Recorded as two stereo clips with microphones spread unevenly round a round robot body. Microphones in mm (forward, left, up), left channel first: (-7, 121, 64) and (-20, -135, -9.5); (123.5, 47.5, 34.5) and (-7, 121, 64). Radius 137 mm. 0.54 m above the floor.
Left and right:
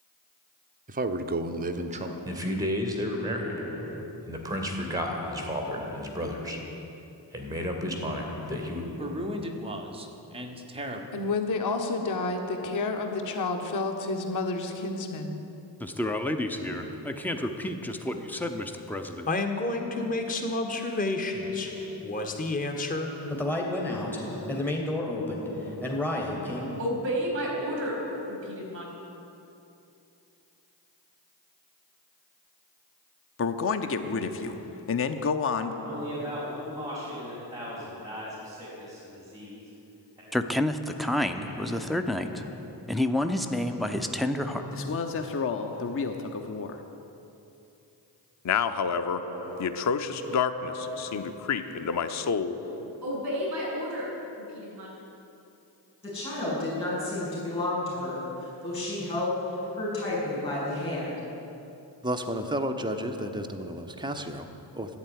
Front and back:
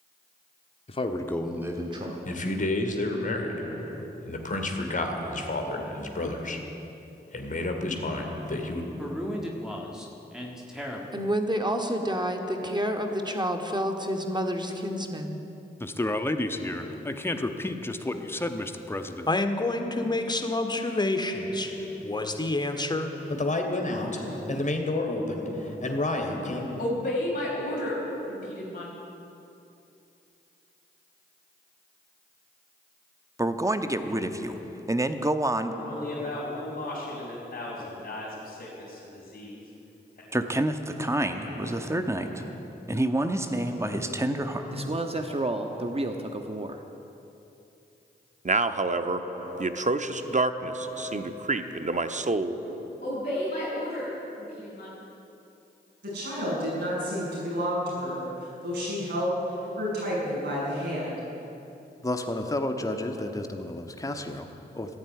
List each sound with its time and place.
0.9 s a man speaking: 55° right, 1.0 m; by 2.1 s 150° right, 1.4 m
2.2 s a man speaking: 25° right, 2 m
9.0 s a man speaking: 110° right, 1.6 m
11.1 s a woman speaking: 85° left, 1.7 m
15.8 s a man speaking: 25° right, 0.9 m
19.3 s a man speaking: 20° left, 1.7 m
23.3 s a man speaking: straight ahead, 2.5 m
26.8 s a woman speaking: 60° right, 4 m
33.4 s a man speaking: 80° left, 0.9 m
35.8 s a man speaking: 20° right, 4 m
40.3 s a man speaking: 135° right, 0.7 m
44.7 s a man speaking: 115° left, 0.9 m
48.5 s a man speaking: 110° left, 1.0 m
53.0 s a woman speaking: 85° right, 6.5 m
56.0 s a woman speaking: 160° left, 7 m
62.0 s a man speaking: 60° right, 0.9 m